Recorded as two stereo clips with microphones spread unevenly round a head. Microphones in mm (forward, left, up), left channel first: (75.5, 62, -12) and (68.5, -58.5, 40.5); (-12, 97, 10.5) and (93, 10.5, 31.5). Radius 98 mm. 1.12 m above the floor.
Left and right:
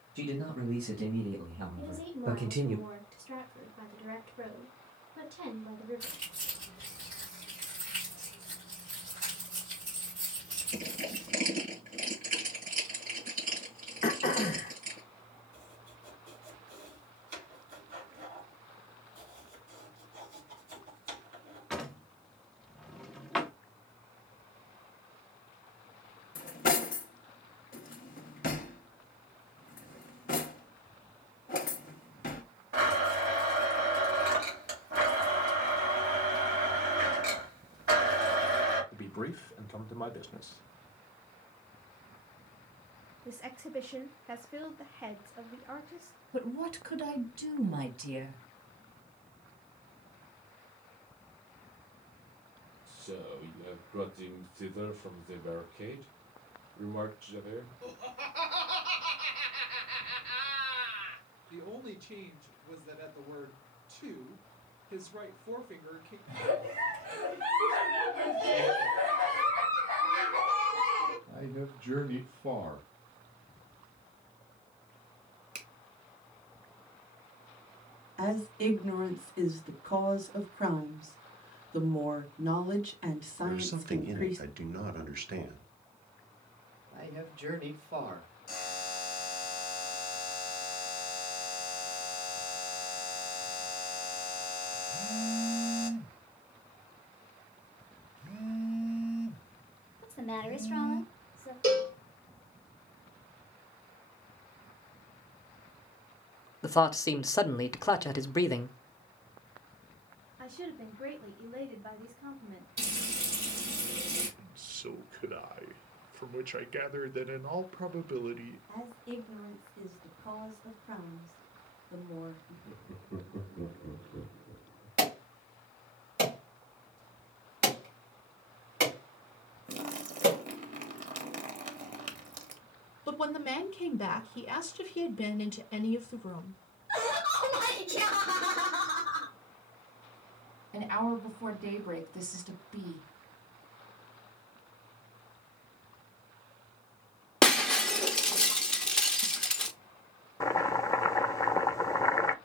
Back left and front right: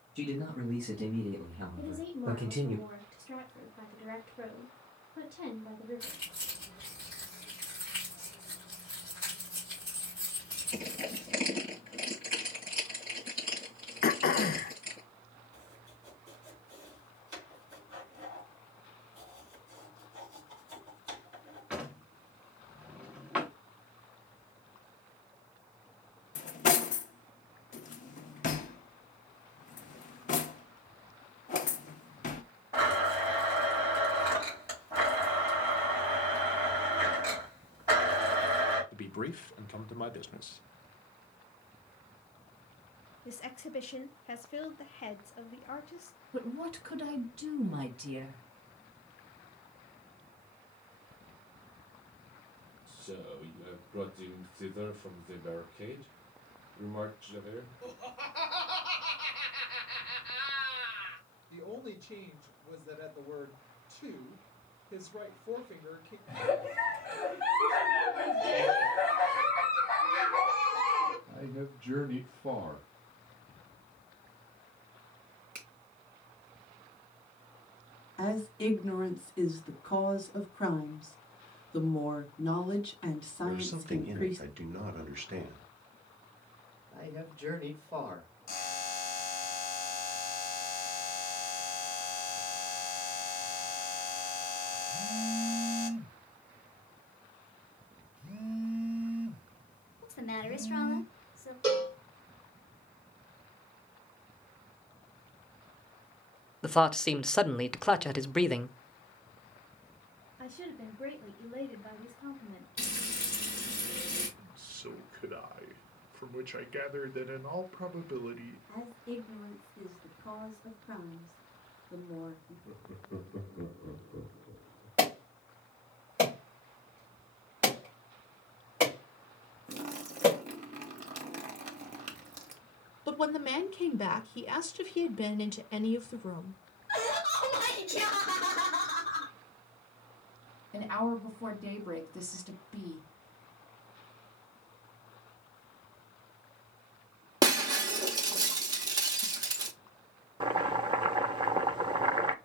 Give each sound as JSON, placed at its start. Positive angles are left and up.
{"t": 0.1, "sound": "a man speaking", "azimuth_deg": -100, "distance_m": 2.5}
{"t": 1.8, "sound": "a woman speaking", "azimuth_deg": -125, "distance_m": 1.5}
{"t": 6.0, "sound": "keys jangling", "azimuth_deg": -135, "distance_m": 3.0}
{"t": 10.7, "sound": "crushing", "azimuth_deg": -120, "distance_m": 4.5}
{"t": 14.0, "sound": "throat clearing", "azimuth_deg": 130, "distance_m": 0.6}
{"t": 15.5, "sound": "chopping", "azimuth_deg": -110, "distance_m": 3.5}
{"t": 21.7, "sound": "a drawer", "azimuth_deg": -90, "distance_m": 0.5}
{"t": 26.4, "sound": "cutlery clinking", "azimuth_deg": 130, "distance_m": 0.5}
{"t": 32.7, "sound": "a blender", "azimuth_deg": -115, "distance_m": 3.0}
{"t": 38.9, "sound": "a man speaking", "azimuth_deg": 145, "distance_m": 0.7}
{"t": 43.2, "sound": "a woman speaking", "azimuth_deg": 175, "distance_m": 0.6}
{"t": 46.3, "sound": "a woman speaking", "azimuth_deg": -95, "distance_m": 1.5}
{"t": 52.9, "sound": "a man speaking", "azimuth_deg": -110, "distance_m": 1.0}
{"t": 57.8, "sound": "laughter", "azimuth_deg": -135, "distance_m": 2.5}
{"t": 61.5, "sound": "a woman speaking", "azimuth_deg": -115, "distance_m": 1.7}
{"t": 66.3, "sound": "a giggle", "azimuth_deg": -120, "distance_m": 4.0}
{"t": 71.3, "sound": "a man speaking", "azimuth_deg": -95, "distance_m": 2.0}
{"t": 75.5, "sound": "a finger snap", "azimuth_deg": -90, "distance_m": 1.1}
{"t": 78.2, "sound": "a woman speaking", "azimuth_deg": -145, "distance_m": 2.0}
{"t": 83.5, "sound": "a man speaking", "azimuth_deg": -95, "distance_m": 1.0}
{"t": 86.9, "sound": "a man speaking", "azimuth_deg": -115, "distance_m": 1.5}
{"t": 88.5, "sound": "a buzzer", "azimuth_deg": 120, "distance_m": 1.1}
{"t": 94.9, "sound": "a phone buzzing", "azimuth_deg": 50, "distance_m": 0.6}
{"t": 100.0, "sound": "a woman speaking", "azimuth_deg": 140, "distance_m": 1.0}
{"t": 101.6, "sound": "a cowbell", "azimuth_deg": -125, "distance_m": 3.0}
{"t": 106.6, "sound": "a man speaking", "azimuth_deg": 65, "distance_m": 0.6}
{"t": 110.4, "sound": "a woman speaking", "azimuth_deg": -125, "distance_m": 1.0}
{"t": 112.8, "sound": "frying", "azimuth_deg": -135, "distance_m": 2.0}
{"t": 114.4, "sound": "a man speaking", "azimuth_deg": -80, "distance_m": 0.7}
{"t": 118.7, "sound": "a woman speaking", "azimuth_deg": -140, "distance_m": 2.5}
{"t": 122.7, "sound": "laughter", "azimuth_deg": -105, "distance_m": 2.0}
{"t": 125.0, "sound": "an alarm", "azimuth_deg": -120, "distance_m": 4.0}
{"t": 129.7, "sound": "a splash", "azimuth_deg": -70, "distance_m": 0.9}
{"t": 133.1, "sound": "a woman speaking", "azimuth_deg": 110, "distance_m": 0.6}
{"t": 136.9, "sound": "laughter", "azimuth_deg": -160, "distance_m": 1.5}
{"t": 140.7, "sound": "a woman speaking", "azimuth_deg": -140, "distance_m": 2.5}
{"t": 147.4, "sound": "breaking glass", "azimuth_deg": -30, "distance_m": 0.6}
{"t": 150.4, "sound": "chopping", "azimuth_deg": 20, "distance_m": 0.6}